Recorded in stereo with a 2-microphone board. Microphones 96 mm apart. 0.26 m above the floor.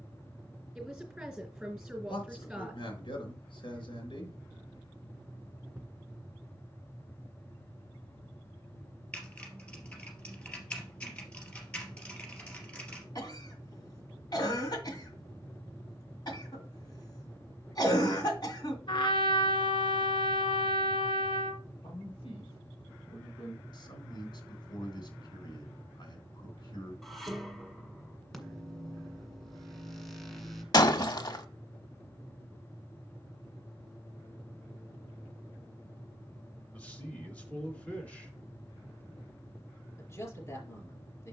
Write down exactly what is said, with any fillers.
It was a present from Sir Walter Lots Scott. Man, get him, says Andy. Some weeks before this period, I had procured. The sea is full of fish. Just at that moment,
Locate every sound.
0.8 s a woman speaking: 5° right (ahead or behind), 4 m
2.1 s a man speaking: 65° left (ahead or behind), 3.5 m
5.8 s a thud: 10° right (ahead or behind), 1.0 m
9.1 s typing on a keyboard: 15° left (ahead or behind), 3 m
13.2 s a cough: 45° left (ahead or behind), 2 m
18.9 s a trumpet: 60° left (ahead or behind), 1.1 m
21.8 s a man speaking: 75° left (ahead or behind), 5.5 m
23.7 s a man speaking: 55° left (ahead or behind), 2.5 m
27.0 s dishes clattering: centre (ahead or behind), 1.2 m
28.3 s a microwave: centre (ahead or behind), 1.8 m
30.7 s breaking glass: 45° left (ahead or behind), 0.8 m
36.7 s a man speaking: 15° left (ahead or behind), 2.5 m
40.0 s a man speaking: 30° left (ahead or behind), 4.5 m